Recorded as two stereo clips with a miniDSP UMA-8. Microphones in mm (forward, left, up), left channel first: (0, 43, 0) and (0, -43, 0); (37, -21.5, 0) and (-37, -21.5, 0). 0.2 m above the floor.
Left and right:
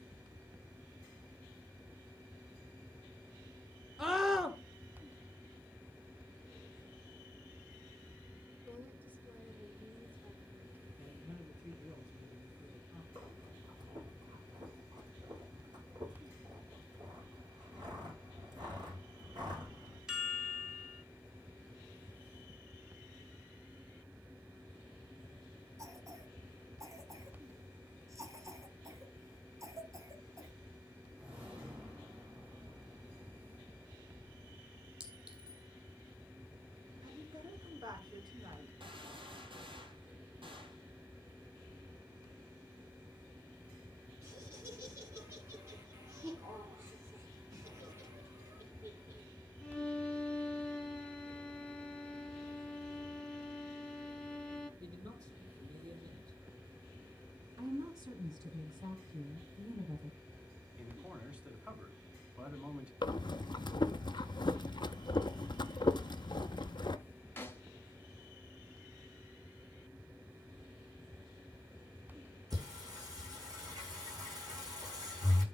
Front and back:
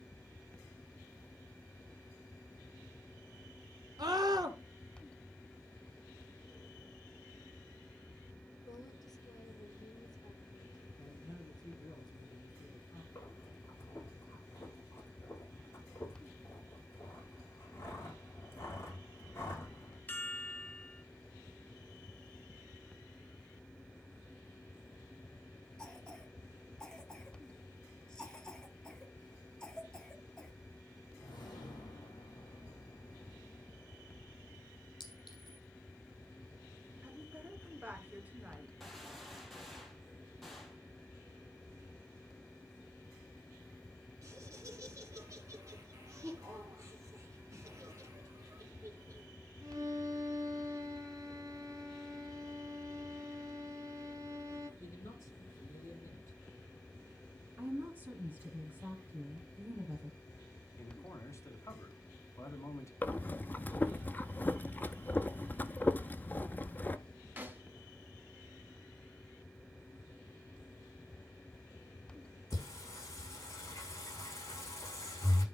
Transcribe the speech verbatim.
Ah! Back here tonight. You did not speak for nearly a minute. I am not certain as to the exact year, the unit of it. In the corner stood a cupboard, but at the moment.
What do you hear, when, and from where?
4.0 s a scream: 175° right, 2.0 m
8.7 s a woman speaking: 25° right, 3 m
11.0 s a man speaking: 20° right, 5.5 m
13.2 s breathing: 55° right, 5 m
20.1 s a chime: 20° right, 1.6 m
25.8 s a cough: 75° right, 1.9 m
31.2 s a whoosh: 20° right, 7.5 m
35.0 s a clink: 15° right, 4.5 m
37.0 s a woman speaking: 115° right, 3 m
38.8 s a gunshot: 85° right, 2.5 m
44.2 s laughter: 145° right, 2.5 m
49.6 s a violin: 165° left, 1.7 m
54.8 s a man speaking: 50° right, 7 m
57.6 s a woman speaking: 115° right, 2.5 m
60.8 s a man speaking: 20° right, 2 m
63.0 s breathing: 65° left, 0.6 m
67.4 s a snare drum: 135° left, 1.2 m
72.5 s singing: 45° right, 8 m